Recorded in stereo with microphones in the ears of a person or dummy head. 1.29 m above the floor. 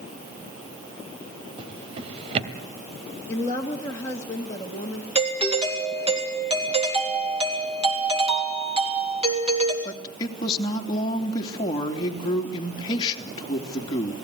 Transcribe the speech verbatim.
In love with her husband, but a woman. But it was not long before he grew impatient with the goose.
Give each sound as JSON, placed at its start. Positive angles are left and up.
{"t": 1.6, "sound": "a drawer", "side_deg": -35, "distance_m": 2.0}
{"t": 3.3, "sound": "a woman speaking", "side_deg": 20, "distance_m": 2.5}
{"t": 5.2, "sound": "a doorbell", "side_deg": -25, "distance_m": 3.0}
{"t": 9.8, "sound": "a woman speaking", "side_deg": 30, "distance_m": 3.0}